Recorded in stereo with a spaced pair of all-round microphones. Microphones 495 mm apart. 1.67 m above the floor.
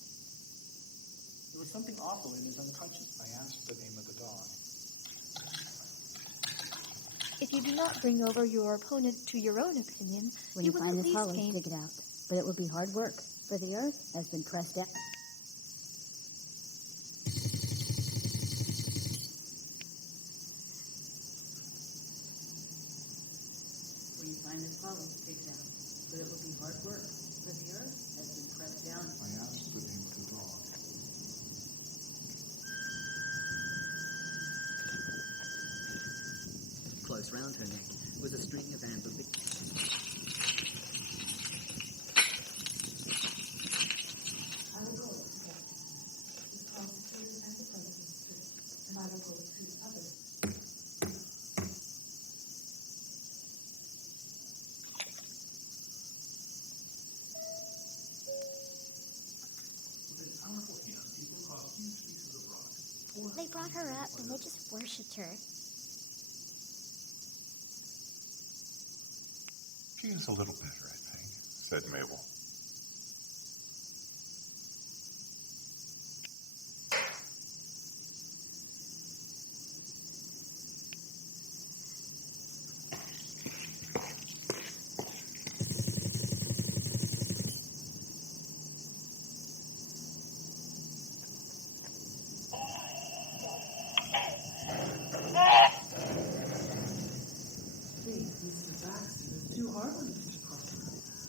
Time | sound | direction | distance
1.5 | a man speaking | 80° left | 3 m
3.2 | a man speaking | 75° right (ahead or behind) | 5 m
5.0 | typing on a keyboard | 60° left (ahead or behind) | 9.5 m
7.4 | a woman speaking | 80° left | 0.6 m
10.6 | a woman speaking | 10° left (ahead or behind) | 0.6 m
14.9 | a guitar | 85° right | 2 m
17.3 | a gunshot | 40° left (ahead or behind) | 1.1 m
24.2 | a woman speaking | 5° left (ahead or behind) | 6 m
29.2 | a man speaking | 50° right (ahead or behind) | 4 m
32.6 | a violin | 30° left (ahead or behind) | 0.8 m
37.0 | a man speaking | 25° left (ahead or behind) | 1.3 m
39.3 | keys jangling | 30° left (ahead or behind) | 2 m
44.7 | a woman speaking | 55° right (ahead or behind) | 6.5 m
50.4 | knocking | 70° right (ahead or behind) | 1.4 m
54.8 | a splash | 10° right (ahead or behind) | 0.7 m
57.3 | a chime | 60° right (ahead or behind) | 5.5 m
60.1 | a man speaking | 45° right (ahead or behind) | 10 m
63.4 | a woman speaking | centre (ahead or behind) | 0.8 m
70.0 | a man speaking | 70° right (ahead or behind) | 1.1 m
76.9 | a clap | 65° left (ahead or behind) | 4 m
82.9 | footsteps | 45° right (ahead or behind) | 2.5 m
85.6 | a gunshot | 5° left (ahead or behind) | 1.1 m
92.5 | a baby crying | 45° left (ahead or behind) | 1.2 m
94.7 | a sliding door | 20° left (ahead or behind) | 7.5 m
98.0 | a woman speaking | 5° left (ahead or behind) | 5.5 m